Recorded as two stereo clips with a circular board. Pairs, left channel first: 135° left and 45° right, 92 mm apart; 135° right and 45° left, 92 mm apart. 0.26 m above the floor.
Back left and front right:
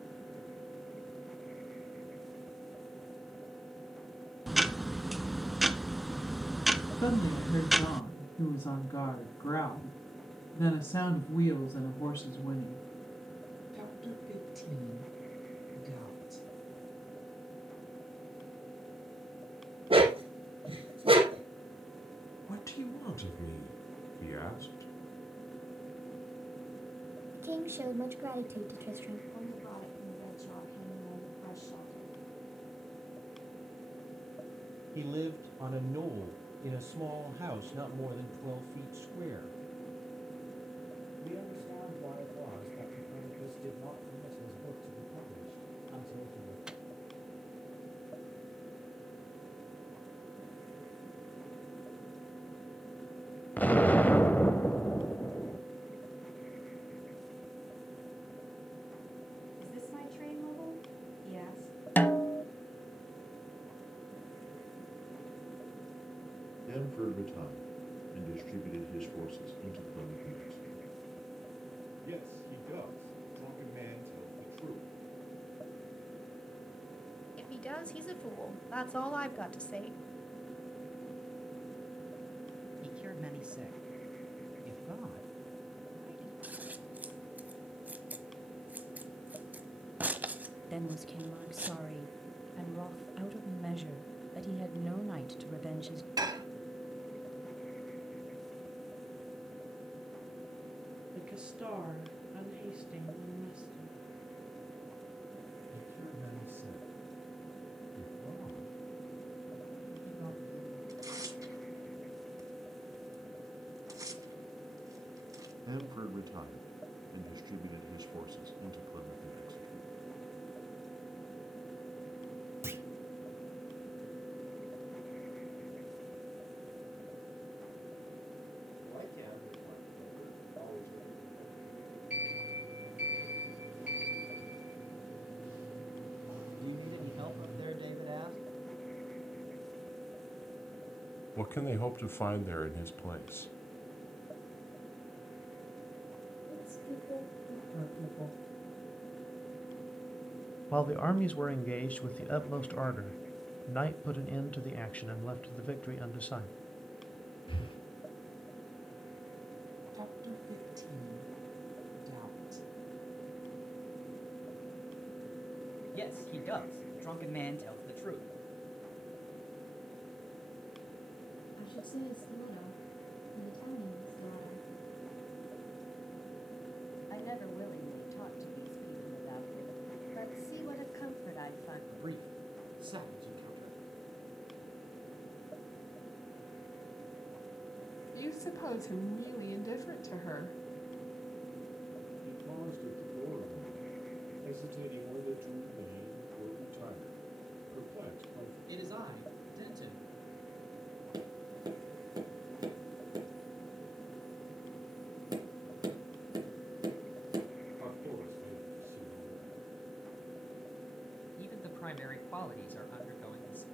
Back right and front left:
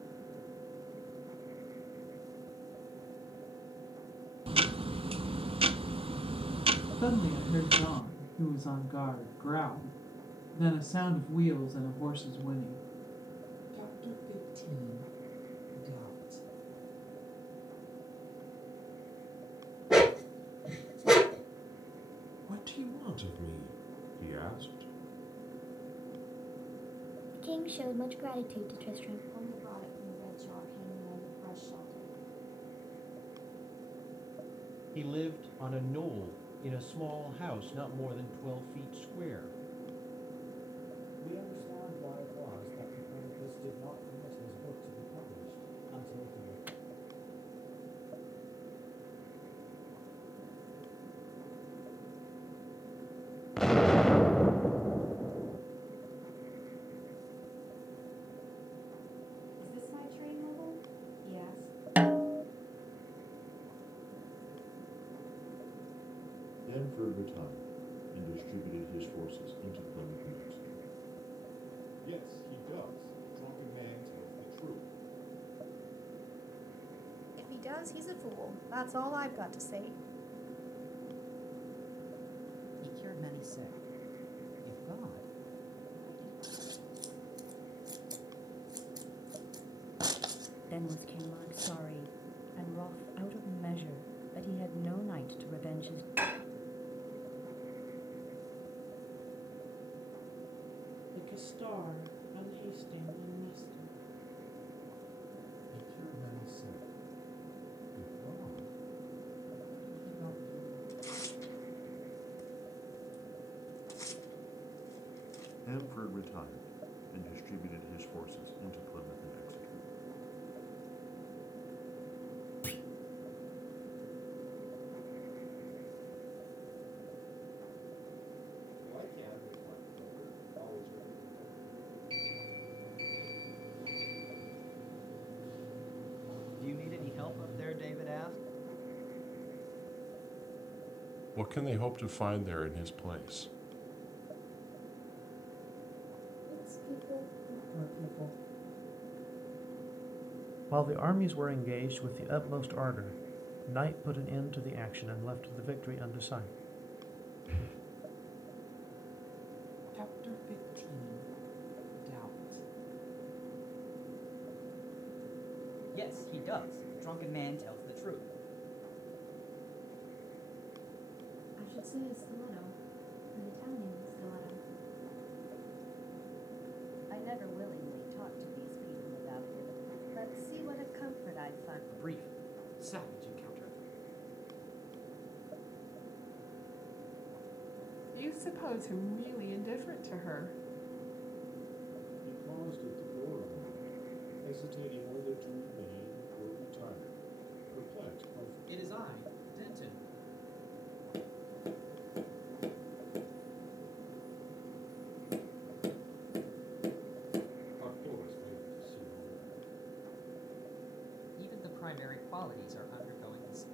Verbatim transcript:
Suddenly I heard John, who was on guard, growl, then a sound of wheels and a horse's whinny. Doctor fifteen, got. What do you want of me? He asked. The king showed much gratitude to Tristram. Only brought it from the red shop hanging under fresh shelter. He lived on a knoll in a small house not more than twelve feet square. We understand why it was that Copernicus did not permit his book to be published until he was. Is this my train level? Yes. The Emperor retired and distributed his forces into the Philippines. Yes, he does. The drunken man tells the truth. If he does, he's a fool. That's all I've got to say. He cured many sick. If God... Then was King Mark sorry, and wroth out of measure, that he had no knight to revenge his... Like a star, unhasting and misty. He cured many sick. If God... Not Emperor retired and distributed his forces into Plymouth and Exeter. What can they hope to find there in his place? It's people. Our people. While the armies were engaged with the utmost ardor, night put an end to the action and left the victory undecided. Chapter fifteen. Doubt. Yes, he does. The drunken man tells the truth. I should say Slaughter, in Italian Slaughter. I never willingly talk to these people about him, but see what a comfort I find. Brief, savage encounter. You suppose him really indifferent to her? He paused at the door of him, hesitating whether to remain or retire, perplexed by... It is I, Denton. Even the primary qualities are undergoing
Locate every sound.
4.5 s ticking: 45° left, 0.5 m
7.0 s a woman speaking: 170° left, 2.5 m
13.7 s a woman speaking: 45° left, 5.5 m
19.9 s a dog barking: 40° right, 3.5 m
22.5 s a man speaking: 80° left, 3.5 m
27.3 s a woman speaking: 15° right, 1.6 m
29.3 s a woman speaking: 90° left, 2.0 m
35.0 s a man speaking: 25° right, 1.2 m
41.2 s a man speaking: 40° left, 5.5 m
46.7 s a microwave: 20° left, 0.7 m
53.6 s an explosion: 145° left, 0.9 m
59.6 s a woman speaking: 50° left, 2.5 m
62.0 s a snare drum: 95° left, 0.7 m
66.7 s a man speaking: 50° left, 6.5 m
72.0 s a man speaking: 20° left, 6.5 m
77.4 s a woman speaking: 65° left, 1.1 m
82.8 s a man speaking: 30° left, 1.3 m
86.4 s scissors: 20° left, 1.1 m
90.7 s a woman speaking: 130° right, 0.9 m
96.2 s dishes clattering: 20° right, 1.3 m
101.2 s a woman speaking: 35° left, 4.5 m
105.7 s a man speaking: 25° left, 8 m
110.9 s tearing paper: 85° right, 2.0 m
115.7 s a man speaking: 80° right, 2 m
122.6 s a clunk: 80° right, 0.9 m
128.8 s a man speaking: 75° left, 6.5 m
132.1 s a sliding door: 30° left, 6 m
136.6 s a man speaking: 50° right, 1.8 m
141.4 s a man speaking: 130° left, 1.1 m
146.5 s a woman speaking: 75° left, 6 m
150.7 s a man speaking: 80° left, 0.9 m
157.5 s breathing: 115° left, 3 m
159.9 s a woman speaking: 25° right, 2 m
165.9 s a man speaking: 170° right, 1.4 m
171.6 s a woman speaking: 110° left, 3 m
177.1 s a woman speaking: 95° left, 2 m
181.9 s a man speaking: 45° right, 3.5 m
188.1 s a woman speaking: 170° left, 2.0 m
192.2 s a man speaking: 25° left, 6 m
198.7 s a man speaking: 5° right, 5 m
201.1 s tapping: 5° right, 3 m
207.8 s a man speaking: 25° left, 7 m
211.4 s a man speaking: 160° right, 1.6 m